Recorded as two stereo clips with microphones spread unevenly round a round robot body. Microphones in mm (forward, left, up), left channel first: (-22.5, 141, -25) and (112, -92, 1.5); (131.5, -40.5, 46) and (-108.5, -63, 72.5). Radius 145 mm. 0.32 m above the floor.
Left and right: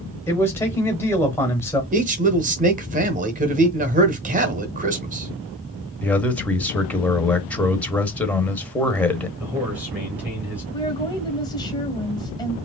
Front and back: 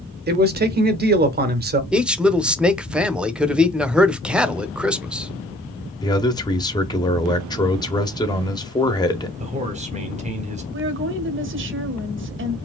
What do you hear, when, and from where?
0.3 s a man speaking: 175° right, 1.0 m
1.9 s a man speaking: 80° right, 0.8 m
6.0 s a man speaking: 50° left, 1.0 m
9.4 s a man speaking: 150° right, 1.3 m
10.7 s a woman speaking: 175° right, 1.3 m